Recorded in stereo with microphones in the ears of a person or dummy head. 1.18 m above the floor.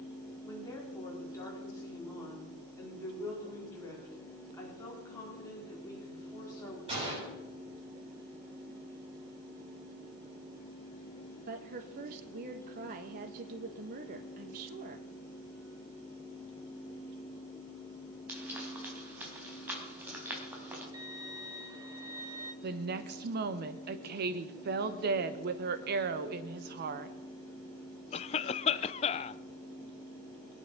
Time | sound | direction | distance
0.4 | a woman speaking | 15° left (ahead or behind) | 4 m
6.9 | a gunshot | 30° right (ahead or behind) | 6 m
11.5 | a woman speaking | 45° right (ahead or behind) | 1.1 m
18.3 | frying | 10° right (ahead or behind) | 3.5 m
20.9 | a violin | 20° right (ahead or behind) | 1.4 m
22.6 | a woman speaking | 50° right (ahead or behind) | 0.9 m
28.1 | a cough | 25° left (ahead or behind) | 0.5 m